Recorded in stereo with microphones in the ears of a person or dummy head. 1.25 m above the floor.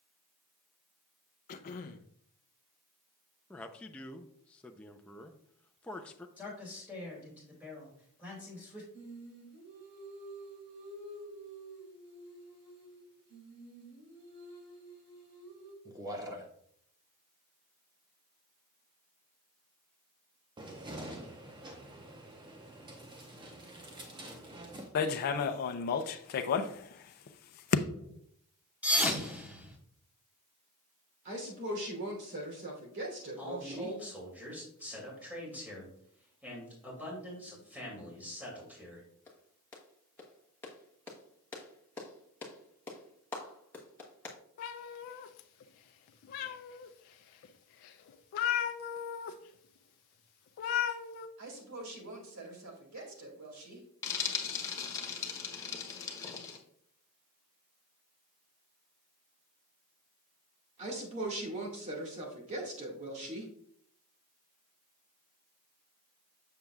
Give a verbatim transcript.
"Perhaps you do," said the Emperor, "for exper—" Zarka stared into the barrel, glancing swift. Guarra. Sledgehammer on mulch, take one. I suppose she won't set herself against it. All the old soldiers set up trades here, and abundance of families settled here. I suppose she won't set herself against it, will she? I suppose she won't set herself against it, will she?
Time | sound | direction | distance
1.5 | throat clearing | 45° left (ahead or behind) | 0.6 m
3.5 | a man speaking | 10° left (ahead or behind) | 0.6 m
6.4 | a man speaking | 10° right (ahead or behind) | 4 m
8.9 | singing | 70° right (ahead or behind) | 2.5 m
15.8 | a man speaking | 20° right (ahead or behind) | 1.1 m
20.6 | a cupboard door | 15° right (ahead or behind) | 0.6 m
24.9 | hammering | 50° left (ahead or behind) | 0.6 m
28.8 | a thud | 10° right (ahead or behind) | 0.9 m
31.2 | a woman speaking | 60° right (ahead or behind) | 3 m
33.4 | a man speaking | 10° right (ahead or behind) | 2.5 m
39.3 | a clap | 10° left (ahead or behind) | 1.1 m
44.6 | a cat meowing | 45° left (ahead or behind) | 0.5 m
51.4 | a woman speaking | 75° right (ahead or behind) | 2.5 m
54.0 | frying | 15° left (ahead or behind) | 1.2 m
60.8 | a woman speaking | 40° right (ahead or behind) | 1.9 m